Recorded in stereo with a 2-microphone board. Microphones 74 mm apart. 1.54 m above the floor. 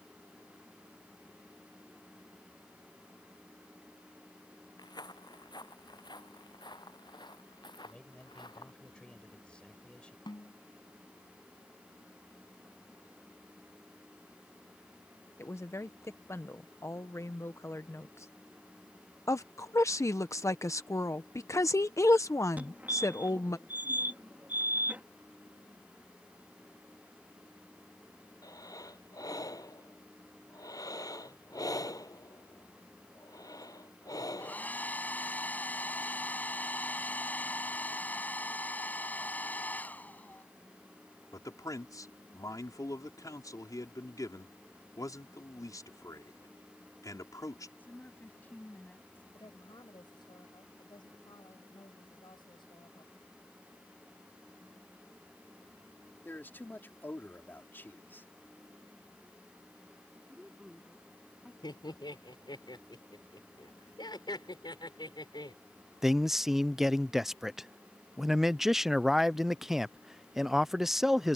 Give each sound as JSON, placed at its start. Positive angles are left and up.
{"t": 4.8, "sound": "footsteps", "side_deg": 60}
{"t": 7.8, "sound": "a man speaking", "side_deg": 10}
{"t": 10.3, "sound": "a snare drum", "side_deg": 65}
{"t": 15.4, "sound": "a woman speaking", "side_deg": 35}
{"t": 19.3, "sound": "a woman speaking", "side_deg": 40}
{"t": 22.6, "sound": "a fire alarm", "side_deg": -20}
{"t": 28.4, "sound": "breathing", "side_deg": 50}
{"t": 34.4, "sound": "a hair dryer", "side_deg": 20}
{"t": 41.3, "sound": "a man speaking", "side_deg": 50}
{"t": 47.8, "sound": "a woman speaking", "side_deg": 20}
{"t": 49.3, "sound": "a woman speaking", "side_deg": 70}
{"t": 56.2, "sound": "a man speaking", "side_deg": 25}
{"t": 60.3, "sound": "a woman speaking", "side_deg": -10}
{"t": 61.6, "sound": "laughter", "side_deg": 70}
{"t": 66.0, "sound": "a man speaking", "side_deg": -5}